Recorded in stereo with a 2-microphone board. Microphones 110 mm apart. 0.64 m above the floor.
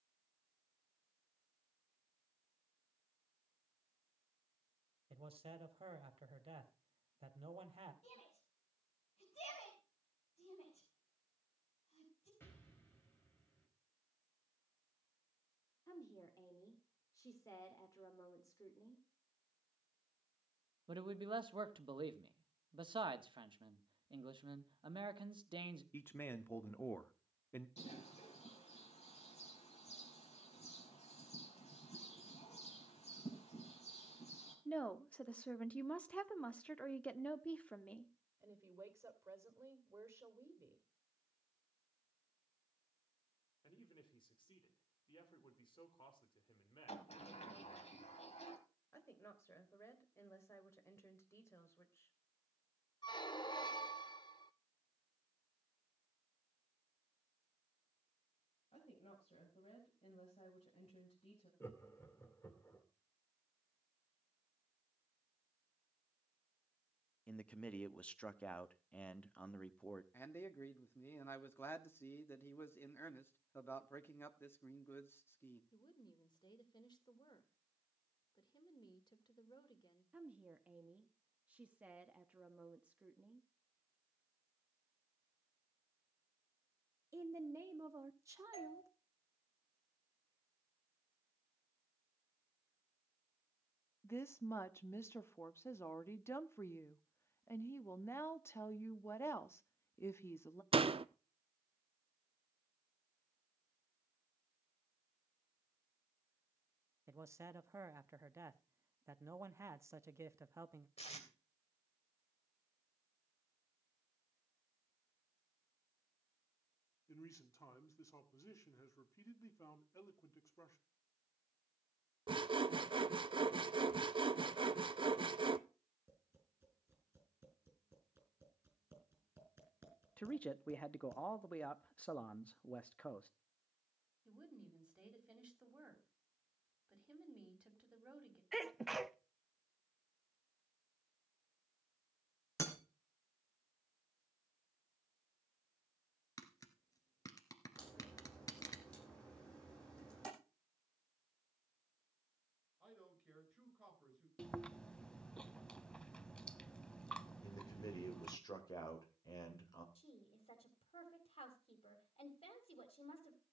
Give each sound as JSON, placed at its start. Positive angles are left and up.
{"t": 5.1, "sound": "a man speaking", "side_deg": -60, "distance_m": 1.5}
{"t": 8.0, "sound": "a shout", "side_deg": 80, "distance_m": 5.5}
{"t": 12.4, "sound": "an explosion", "side_deg": 20, "distance_m": 4.5}
{"t": 15.9, "sound": "a woman speaking", "side_deg": 30, "distance_m": 2.0}
{"t": 20.9, "sound": "a man speaking", "side_deg": -45, "distance_m": 1.0}
{"t": 25.9, "sound": "a man speaking", "side_deg": 20, "distance_m": 1.0}
{"t": 27.8, "sound": "a bird", "side_deg": 80, "distance_m": 4.0}
{"t": 34.6, "sound": "a woman speaking", "side_deg": 10, "distance_m": 1.0}
{"t": 38.4, "sound": "a woman speaking", "side_deg": -25, "distance_m": 2.5}
{"t": 43.6, "sound": "a man speaking", "side_deg": 50, "distance_m": 2.5}
{"t": 46.9, "sound": "a sliding door", "side_deg": 75, "distance_m": 1.9}
{"t": 48.9, "sound": "a woman speaking", "side_deg": 25, "distance_m": 2.5}
{"t": 53.0, "sound": "a squeak", "side_deg": 45, "distance_m": 0.5}
{"t": 58.7, "sound": "a woman speaking", "side_deg": 75, "distance_m": 4.5}
{"t": 61.6, "sound": "laughter", "side_deg": 20, "distance_m": 2.5}
{"t": 67.3, "sound": "a man speaking", "side_deg": 10, "distance_m": 0.8}
{"t": 70.1, "sound": "a man speaking", "side_deg": 20, "distance_m": 1.3}
{"t": 75.7, "sound": "a woman speaking", "side_deg": 40, "distance_m": 2.0}
{"t": 80.1, "sound": "a woman speaking", "side_deg": -10, "distance_m": 1.1}
{"t": 87.1, "sound": "a woman speaking", "side_deg": -25, "distance_m": 1.0}
{"t": 88.5, "sound": "a doorbell", "side_deg": 60, "distance_m": 2.5}
{"t": 94.0, "sound": "a woman speaking", "side_deg": 25, "distance_m": 0.8}
{"t": 100.7, "sound": "a door slam", "side_deg": -55, "distance_m": 0.6}
{"t": 107.1, "sound": "a man speaking", "side_deg": -25, "distance_m": 0.7}
{"t": 111.0, "sound": "tape being pulled", "side_deg": 75, "distance_m": 3.0}
{"t": 117.1, "sound": "a man speaking", "side_deg": 30, "distance_m": 1.7}
{"t": 122.3, "sound": "sawing", "side_deg": -50, "distance_m": 0.5}
{"t": 126.1, "sound": "tapping", "side_deg": -20, "distance_m": 4.5}
{"t": 130.2, "sound": "a man speaking", "side_deg": 15, "distance_m": 0.5}
{"t": 134.2, "sound": "a woman speaking", "side_deg": -10, "distance_m": 3.5}
{"t": 138.5, "sound": "a sneeze", "side_deg": 0, "distance_m": 0.6}
{"t": 142.6, "sound": "breaking glass", "side_deg": 25, "distance_m": 2.5}
{"t": 146.4, "sound": "tapping", "side_deg": 30, "distance_m": 1.6}
{"t": 147.8, "sound": "a crack", "side_deg": 10, "distance_m": 8.5}
{"t": 152.8, "sound": "a man speaking", "side_deg": -5, "distance_m": 8.5}
{"t": 154.4, "sound": "chewing", "side_deg": 10, "distance_m": 0.5}
{"t": 157.4, "sound": "a man speaking", "side_deg": 40, "distance_m": 3.0}
{"t": 159.9, "sound": "a woman speaking", "side_deg": 65, "distance_m": 4.0}